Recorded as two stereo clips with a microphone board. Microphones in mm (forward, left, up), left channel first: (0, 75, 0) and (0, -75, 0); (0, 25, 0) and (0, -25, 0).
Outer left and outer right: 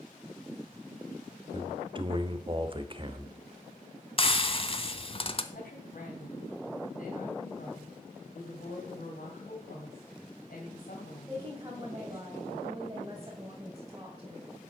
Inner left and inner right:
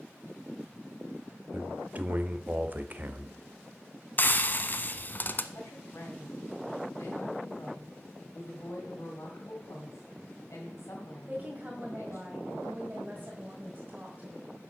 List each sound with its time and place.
1.5 s a man speaking: 35° right (ahead or behind), 0.9 m
4.2 s frying: 40° left (ahead or behind), 0.7 m
5.5 s a woman speaking: 70° left (ahead or behind), 3 m
11.3 s a woman speaking: 25° right (ahead or behind), 2 m